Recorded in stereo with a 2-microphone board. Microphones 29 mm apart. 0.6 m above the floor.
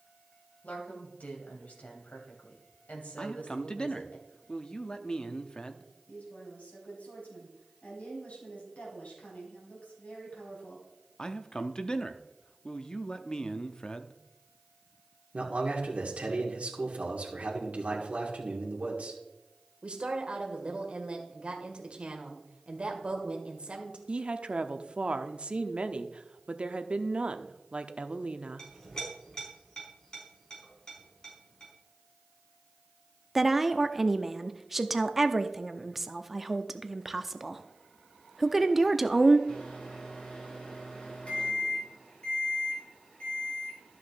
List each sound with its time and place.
0.6 s a woman speaking: 65° left (ahead or behind), 2.5 m
3.2 s a man speaking: 30° left (ahead or behind), 0.8 m
6.1 s a woman speaking: 65° left (ahead or behind), 4.5 m
11.2 s a man speaking: 25° left (ahead or behind), 0.6 m
15.3 s a man speaking: 55° right (ahead or behind), 2 m
19.8 s a woman speaking: 45° right (ahead or behind), 2 m
24.1 s a woman speaking: 45° right (ahead or behind), 0.8 m
28.6 s a clink: 20° left (ahead or behind), 4.5 m
33.4 s a woman speaking: 10° right (ahead or behind), 0.7 m
39.5 s a microwave: 40° left (ahead or behind), 3 m